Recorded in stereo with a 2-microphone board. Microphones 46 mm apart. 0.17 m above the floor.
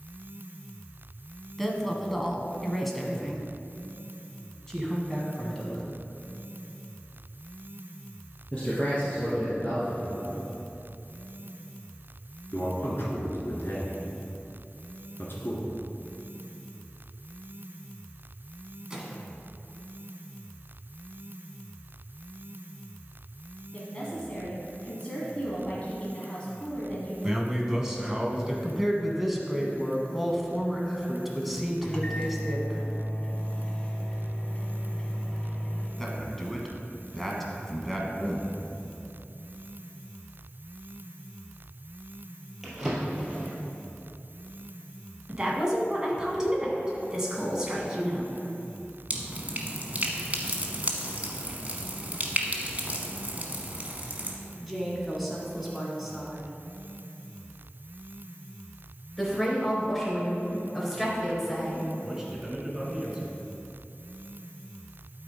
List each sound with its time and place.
1.6 s a woman speaking: centre (ahead or behind), 1.0 m
4.7 s a man speaking: 10° left (ahead or behind), 1.4 m
8.5 s a man speaking: 20° left (ahead or behind), 2.5 m
12.5 s a man speaking: 55° left (ahead or behind), 2.5 m
18.9 s a microwave: 15° right (ahead or behind), 1.6 m
23.7 s a woman speaking: 25° left (ahead or behind), 1.4 m
27.2 s a man speaking: 10° right (ahead or behind), 1.3 m
28.6 s a man speaking: centre (ahead or behind), 1.1 m
31.8 s a microwave: 20° left (ahead or behind), 1.2 m
36.0 s a man speaking: 5° left (ahead or behind), 1.2 m
42.6 s a drawer: 10° right (ahead or behind), 2.5 m
45.3 s a woman speaking: 15° right (ahead or behind), 1.8 m
49.1 s dripping: 35° right (ahead or behind), 1.1 m
54.6 s a woman speaking: centre (ahead or behind), 1.9 m
59.2 s a woman speaking: 5° left (ahead or behind), 3 m
62.0 s a man speaking: 10° right (ahead or behind), 2 m